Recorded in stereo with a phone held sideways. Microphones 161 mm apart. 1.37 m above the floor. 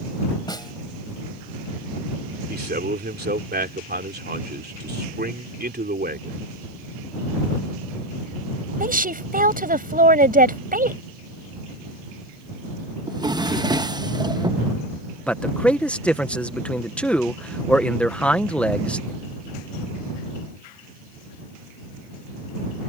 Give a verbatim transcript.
He settled himself back upon his haunches to spring into the wagon. Then she fell to the floor in a dead faint. But the greatest differences between the two were in their hind legs.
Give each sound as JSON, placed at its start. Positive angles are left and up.
{"t": 0.5, "sound": "a snare drum", "side_deg": 25}
{"t": 2.5, "sound": "a man speaking", "side_deg": -80}
{"t": 8.8, "sound": "a woman speaking", "side_deg": -60}
{"t": 13.1, "sound": "a drawer", "side_deg": -25}
{"t": 15.3, "sound": "a man speaking", "side_deg": 5}